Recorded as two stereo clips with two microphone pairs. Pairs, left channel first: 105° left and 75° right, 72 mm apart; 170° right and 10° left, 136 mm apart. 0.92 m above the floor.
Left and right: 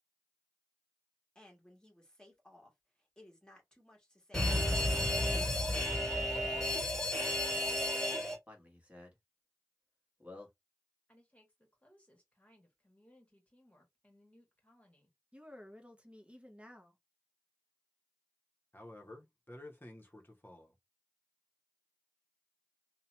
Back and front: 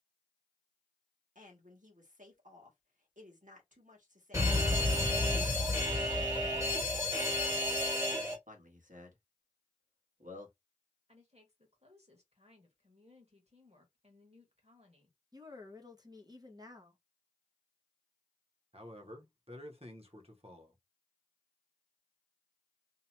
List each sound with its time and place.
1.4 s a woman speaking: 25° left, 1.2 m
4.3 s a fire alarm: 35° left, 1.6 m
8.5 s a man speaking: 5° right, 1.1 m
11.1 s a woman speaking: 35° left, 1.3 m
15.3 s a woman speaking: 15° right, 0.6 m
18.7 s a man speaking: 45° left, 0.8 m